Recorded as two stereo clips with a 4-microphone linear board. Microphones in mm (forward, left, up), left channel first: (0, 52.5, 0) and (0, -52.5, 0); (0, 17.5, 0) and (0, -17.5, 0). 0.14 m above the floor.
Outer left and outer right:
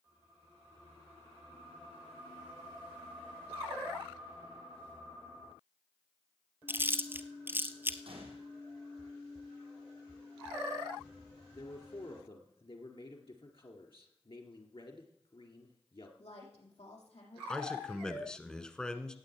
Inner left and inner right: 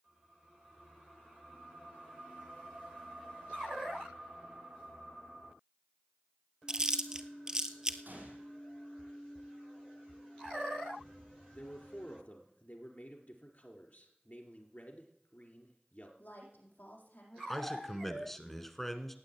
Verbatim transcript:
There were four of them, and they were made of different colors, namely red, green, yellow. Light and false. Isaac Comenius and his friends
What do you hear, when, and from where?
6.7 s chewing: 20° right (ahead or behind), 0.8 m
8.1 s a gunshot: 60° right (ahead or behind), 5 m
11.5 s a man speaking: 55° left (ahead or behind), 2 m
16.2 s a woman speaking: 75° left (ahead or behind), 5.5 m
17.5 s a man speaking: 5° left (ahead or behind), 1.3 m